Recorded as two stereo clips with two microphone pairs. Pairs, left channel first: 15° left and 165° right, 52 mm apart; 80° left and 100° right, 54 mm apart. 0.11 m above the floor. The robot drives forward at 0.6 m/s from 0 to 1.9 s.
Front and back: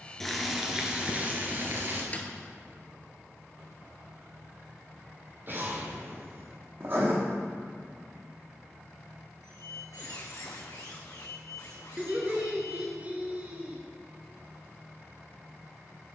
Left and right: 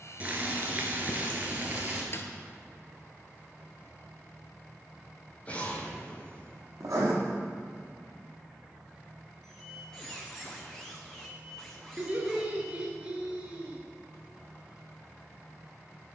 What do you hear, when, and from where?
0.2 s boiling: 70° right, 1.0 m; by 2.0 s 145° right, 1.3 m
2.1 s a snare drum: 65° left, 0.8 m
5.5 s an explosion: 145° left, 1.0 m
6.8 s writing: 120° right, 1.9 m
9.4 s a squeak: 5° right, 1.4 m
12.0 s laughter: 145° right, 1.2 m